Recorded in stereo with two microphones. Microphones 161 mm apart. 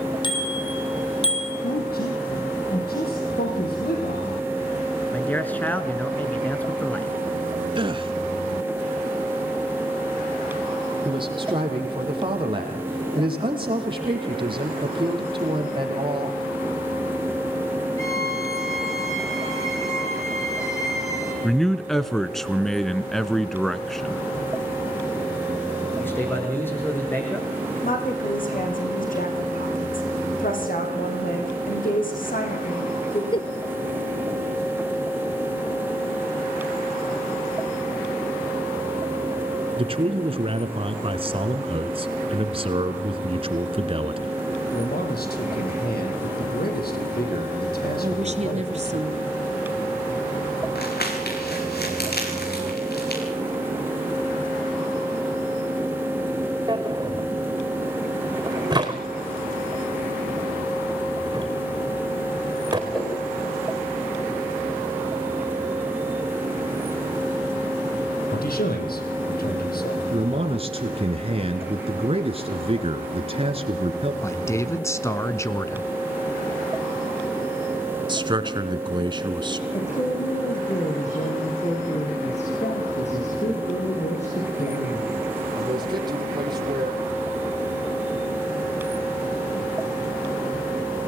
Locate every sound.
0.2 s a bicycle bell: 30° left (ahead or behind), 4 m; by 1.5 s 40° left (ahead or behind), 3.5 m
1.6 s a woman speaking: 75° left (ahead or behind), 4 m
5.1 s a man speaking: 10° left (ahead or behind), 1.9 m
7.8 s a gasp: 30° right (ahead or behind), 0.7 m
11.1 s a man speaking: 30° right (ahead or behind), 5 m
18.0 s a violin: 20° left (ahead or behind), 8 m
21.4 s a man speaking: centre (ahead or behind), 1.2 m
25.9 s a man speaking: 15° left (ahead or behind), 6.5 m
27.8 s a woman speaking: 60° left (ahead or behind), 7 m
33.3 s a giggle: 35° left (ahead or behind), 0.7 m
39.8 s a man speaking: 35° right (ahead or behind), 2 m
44.7 s a man speaking: 75° left (ahead or behind), 4.5 m
48.0 s a woman speaking: 45° right (ahead or behind), 1.8 m
50.8 s crumpling: 80° left, 7.5 m
56.7 s a drawer: 25° right (ahead or behind), 3 m
62.9 s a whoosh: 5° left (ahead or behind), 9 m
68.3 s a man speaking: 70° left (ahead or behind), 5 m
70.1 s a man speaking: 40° right (ahead or behind), 1.7 m
74.2 s a man speaking: 20° left (ahead or behind), 1.1 m
78.1 s a man speaking: 30° right (ahead or behind), 1.6 m
79.7 s a woman speaking: 45° left (ahead or behind), 5.5 m
85.6 s a man speaking: 25° right (ahead or behind), 4.5 m